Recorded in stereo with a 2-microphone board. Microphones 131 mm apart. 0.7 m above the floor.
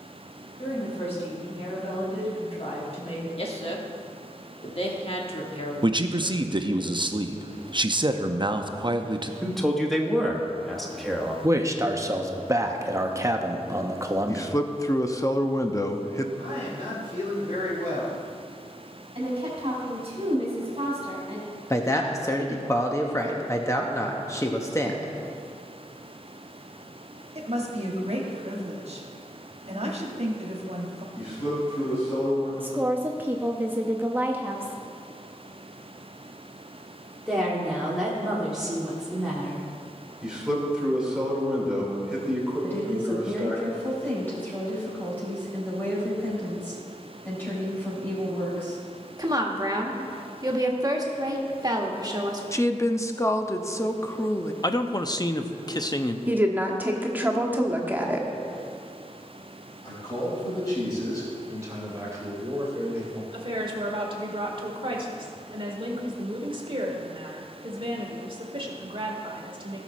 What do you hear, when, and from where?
0.6 s a woman speaking: 50° left (ahead or behind), 4 m
3.4 s a man speaking: 50° left (ahead or behind), 1.6 m
5.8 s a man speaking: 35° right (ahead or behind), 0.6 m
9.4 s a man speaking: centre (ahead or behind), 1.4 m
11.4 s a man speaking: 25° right (ahead or behind), 0.8 m
14.3 s a man speaking: 25° left (ahead or behind), 0.7 m
16.4 s a man speaking: 75° left (ahead or behind), 4 m
19.1 s a woman speaking: 45° right (ahead or behind), 4 m
21.7 s a man speaking: 20° left (ahead or behind), 0.8 m
27.4 s a woman speaking: 50° right (ahead or behind), 1.7 m
31.1 s a man speaking: 45° left (ahead or behind), 4.5 m
32.6 s a woman speaking: 15° right (ahead or behind), 0.8 m
37.3 s a woman speaking: 5° right (ahead or behind), 1.7 m
40.2 s a man speaking: 5° right (ahead or behind), 2.5 m
42.6 s a woman speaking: 15° left (ahead or behind), 4.5 m
49.2 s a woman speaking: 30° right (ahead or behind), 1.4 m
52.5 s a woman speaking: 25° left (ahead or behind), 0.7 m
54.6 s a man speaking: 30° left (ahead or behind), 0.6 m
56.3 s a woman speaking: 15° right (ahead or behind), 1.2 m
59.8 s a man speaking: 25° left (ahead or behind), 4.5 m
61.5 s a man speaking: 25° right (ahead or behind), 2.5 m
63.3 s a woman speaking: 40° right (ahead or behind), 1.9 m